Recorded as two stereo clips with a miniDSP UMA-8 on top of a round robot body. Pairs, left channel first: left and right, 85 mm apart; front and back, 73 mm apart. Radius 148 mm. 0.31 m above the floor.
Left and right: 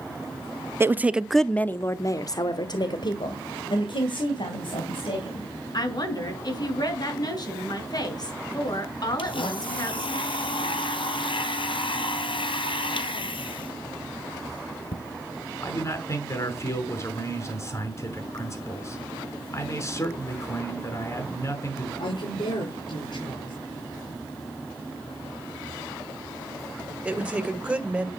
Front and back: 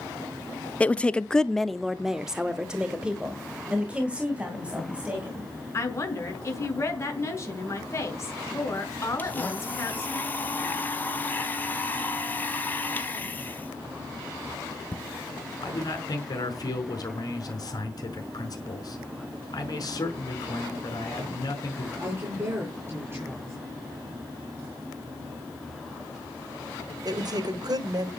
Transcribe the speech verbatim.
It would take a good many Lord Mayors, however, to make a people, and the king soon found himself mistaken. I wondered if you read that notion in my face, for all at once pounced. I do not think that our field was arranged on scientific principles. I may certainly claim that I had nothing to... I can bear it, dear Charles. It would take a good many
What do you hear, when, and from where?
0.8 s a woman speaking: 55° right, 1.1 m; by 5.5 s 110° left, 4 m
5.7 s a woman speaking: 55° left, 5.5 m
9.2 s a blender: 70° left, 2 m
15.6 s a man speaking: 35° left, 5.5 m
22.0 s a woman speaking: 125° left, 8 m
27.1 s a woman speaking: 165° right, 2.5 m